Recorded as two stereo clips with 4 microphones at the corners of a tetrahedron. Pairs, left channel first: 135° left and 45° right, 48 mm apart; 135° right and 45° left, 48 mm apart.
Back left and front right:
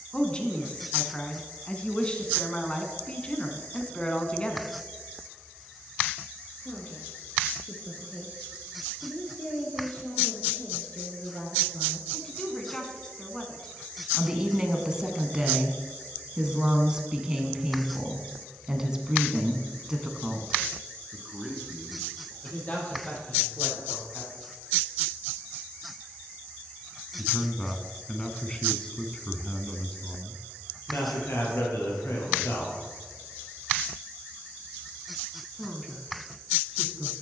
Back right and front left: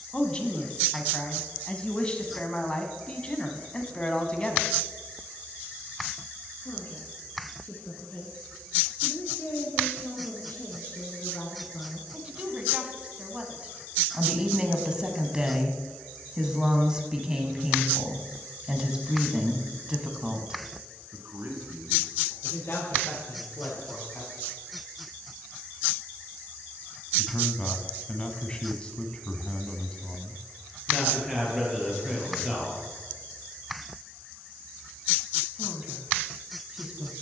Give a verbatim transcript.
Oh, genius, I cried, as you wish to spare my life, be generous, and spare it altogether. Countess, said Sophocles, to do seriously seldom occurs during the rapid fire. And to do her justice, there wasn't. On the evening of the second day, his lungs became painful, and his breathing difficult. The Corinth reason? It is doubtless affecting his blood force passage. She turned back, and after she had slipped her hand on his arm, Master Tad read the trail himself. Sandra, she spoke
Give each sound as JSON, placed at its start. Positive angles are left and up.
{"t": 0.1, "sound": "a man speaking", "azimuth_deg": 175, "distance_m": 1.2}
{"t": 6.6, "sound": "a woman speaking", "azimuth_deg": -170, "distance_m": 2.5}
{"t": 12.1, "sound": "a woman speaking", "azimuth_deg": 80, "distance_m": 1.3}
{"t": 14.1, "sound": "a woman speaking", "azimuth_deg": 5, "distance_m": 1.3}
{"t": 21.1, "sound": "a man speaking", "azimuth_deg": 40, "distance_m": 2.5}
{"t": 22.4, "sound": "a man speaking", "azimuth_deg": -170, "distance_m": 4.0}
{"t": 27.2, "sound": "a man speaking", "azimuth_deg": -175, "distance_m": 1.0}
{"t": 30.9, "sound": "a man speaking", "azimuth_deg": 125, "distance_m": 4.0}
{"t": 35.5, "sound": "a woman speaking", "azimuth_deg": 50, "distance_m": 1.2}